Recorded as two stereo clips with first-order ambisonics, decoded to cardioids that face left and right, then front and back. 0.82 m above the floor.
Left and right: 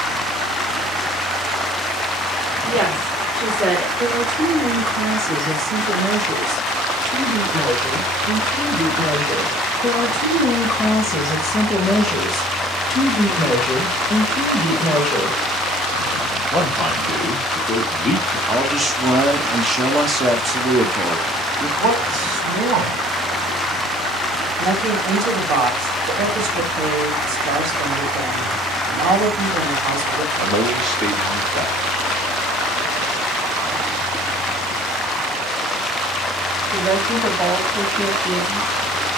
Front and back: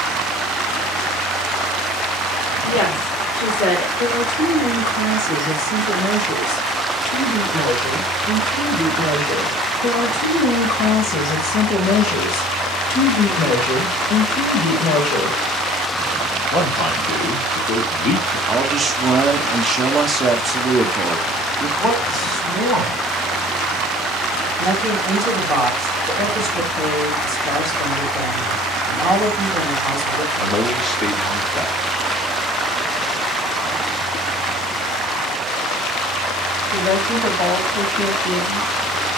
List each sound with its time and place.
2.6 s a woman speaking: 25° right, 2 m
4.0 s a woman speaking: 30° right, 3.5 m
9.8 s a woman speaking: 10° left, 1.6 m
16.5 s a man speaking: 15° left, 1.4 m
18.5 s a man speaking: 125° right, 0.8 m
21.8 s a man speaking: 70° right, 2.5 m
24.6 s a woman speaking: 75° right, 2.5 m
30.3 s a man speaking: 50° right, 2.5 m
36.7 s a woman speaking: 40° right, 4.5 m